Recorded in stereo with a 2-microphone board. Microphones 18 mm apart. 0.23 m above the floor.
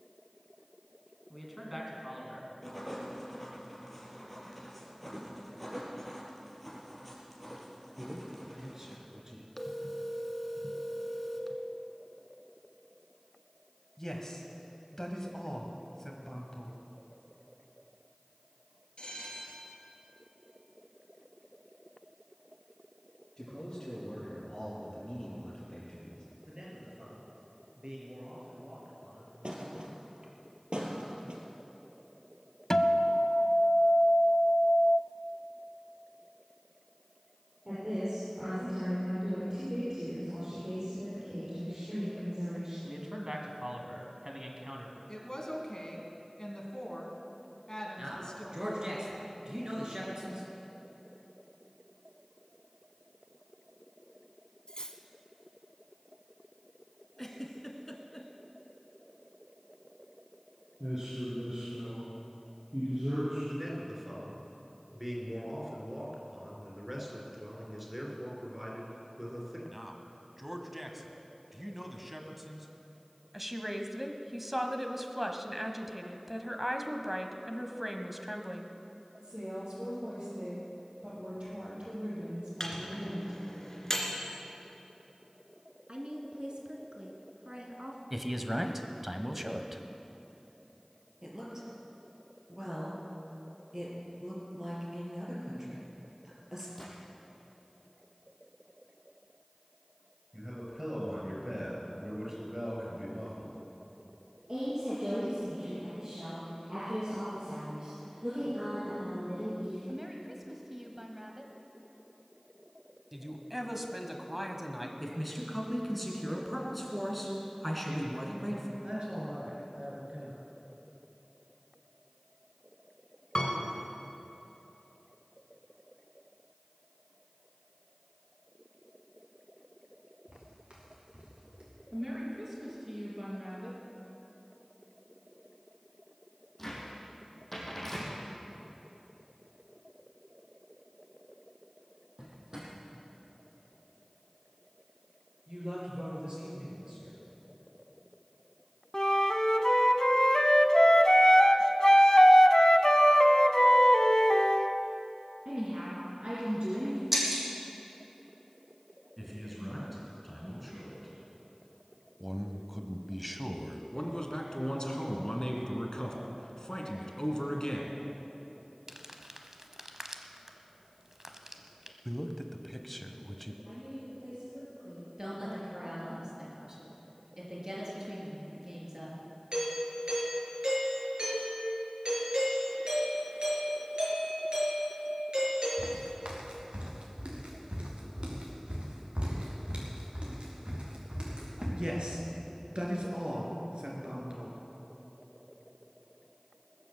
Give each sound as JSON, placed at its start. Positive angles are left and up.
{"t": 1.3, "sound": "a man speaking", "side_deg": 10, "distance_m": 2.5}
{"t": 2.6, "sound": "writing", "side_deg": 5, "distance_m": 3.0}
{"t": 8.0, "sound": "a man speaking", "side_deg": -30, "distance_m": 3.0}
{"t": 9.6, "sound": "a phone ringing", "side_deg": 5, "distance_m": 1.3}
{"t": 14.0, "sound": "a man speaking", "side_deg": 20, "distance_m": 1.4}
{"t": 19.0, "sound": "a bell", "side_deg": 75, "distance_m": 3.0}
{"t": 23.4, "sound": "a man speaking", "side_deg": 40, "distance_m": 5.0}
{"t": 26.4, "sound": "a man speaking", "side_deg": -55, "distance_m": 3.5}
{"t": 29.4, "sound": "a thud", "side_deg": -75, "distance_m": 2.0}
{"t": 32.7, "sound": "a guitar", "side_deg": 30, "distance_m": 0.6}
{"t": 37.6, "sound": "a woman speaking", "side_deg": -40, "distance_m": 6.0}
{"t": 42.8, "sound": "a man speaking", "side_deg": -45, "distance_m": 1.8}
{"t": 45.1, "sound": "a woman speaking", "side_deg": 35, "distance_m": 2.5}
{"t": 48.0, "sound": "a man speaking", "side_deg": -45, "distance_m": 3.0}
{"t": 54.7, "sound": "cutlery clinking", "side_deg": 55, "distance_m": 0.9}
{"t": 57.2, "sound": "a giggle", "side_deg": 20, "distance_m": 1.4}
{"t": 60.8, "sound": "a man speaking", "side_deg": -30, "distance_m": 6.0}
{"t": 63.5, "sound": "a man speaking", "side_deg": -15, "distance_m": 3.0}
{"t": 69.7, "sound": "a man speaking", "side_deg": -15, "distance_m": 1.4}
{"t": 73.3, "sound": "a woman speaking", "side_deg": -10, "distance_m": 1.1}
{"t": 79.2, "sound": "a woman speaking", "side_deg": -75, "distance_m": 6.5}
{"t": 82.6, "sound": "a microwave", "side_deg": 30, "distance_m": 2.5}
{"t": 85.9, "sound": "a woman speaking", "side_deg": -65, "distance_m": 2.5}
{"t": 88.1, "sound": "a man speaking", "side_deg": -15, "distance_m": 1.0}
{"t": 91.2, "sound": "a woman speaking", "side_deg": -25, "distance_m": 4.5}
{"t": 96.8, "sound": "a gunshot", "side_deg": 5, "distance_m": 3.0}
{"t": 100.3, "sound": "a man speaking", "side_deg": -25, "distance_m": 4.5}
{"t": 104.5, "sound": "a woman speaking", "side_deg": -45, "distance_m": 5.0}
{"t": 109.9, "sound": "a woman speaking", "side_deg": -20, "distance_m": 1.0}
{"t": 113.1, "sound": "a man speaking", "side_deg": -10, "distance_m": 1.4}
{"t": 115.0, "sound": "a man speaking", "side_deg": 5, "distance_m": 2.5}
{"t": 118.8, "sound": "a man speaking", "side_deg": -55, "distance_m": 3.5}
{"t": 123.3, "sound": "a piano", "side_deg": 45, "distance_m": 2.5}
{"t": 130.3, "sound": "footsteps", "side_deg": -75, "distance_m": 5.0}
{"t": 131.9, "sound": "a woman speaking", "side_deg": -35, "distance_m": 3.5}
{"t": 136.6, "sound": "a cupboard door", "side_deg": 15, "distance_m": 4.0}
{"t": 142.2, "sound": "a drawer", "side_deg": -40, "distance_m": 4.0}
{"t": 145.5, "sound": "a woman speaking", "side_deg": -50, "distance_m": 5.5}
{"t": 148.9, "sound": "a flute", "side_deg": 30, "distance_m": 0.7}
{"t": 155.4, "sound": "a woman speaking", "side_deg": -60, "distance_m": 2.5}
{"t": 157.1, "sound": "breaking glass", "side_deg": -10, "distance_m": 3.0}
{"t": 159.2, "sound": "a man speaking", "side_deg": 0, "distance_m": 3.0}
{"t": 162.2, "sound": "a man speaking", "side_deg": -5, "distance_m": 1.0}
{"t": 163.9, "sound": "a man speaking", "side_deg": 40, "distance_m": 1.9}
{"t": 168.9, "sound": "crumpling", "side_deg": -30, "distance_m": 0.9}
{"t": 172.1, "sound": "a man speaking", "side_deg": 5, "distance_m": 1.0}
{"t": 173.7, "sound": "a woman speaking", "side_deg": -80, "distance_m": 5.5}
{"t": 175.2, "sound": "a woman speaking", "side_deg": -35, "distance_m": 4.0}
{"t": 179.5, "sound": "a doorbell", "side_deg": -60, "distance_m": 5.0}
{"t": 185.8, "sound": "footsteps", "side_deg": -65, "distance_m": 3.0}
{"t": 191.8, "sound": "a man speaking", "side_deg": -70, "distance_m": 3.5}